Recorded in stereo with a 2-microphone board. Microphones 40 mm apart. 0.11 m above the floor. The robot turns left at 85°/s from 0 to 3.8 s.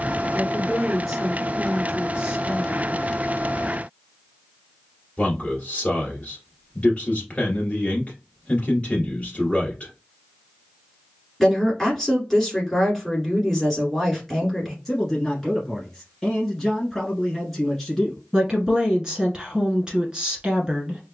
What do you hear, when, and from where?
0.3 s a woman speaking: 50° left, 1.5 m; by 3.0 s straight behind, 1.5 m
5.2 s a man speaking: 30° left (ahead or behind), 1.4 m
11.4 s a woman speaking: 5° left (ahead or behind), 1.4 m
14.8 s a man speaking: 5° left (ahead or behind), 1.3 m
18.3 s a woman speaking: 20° right (ahead or behind), 1.1 m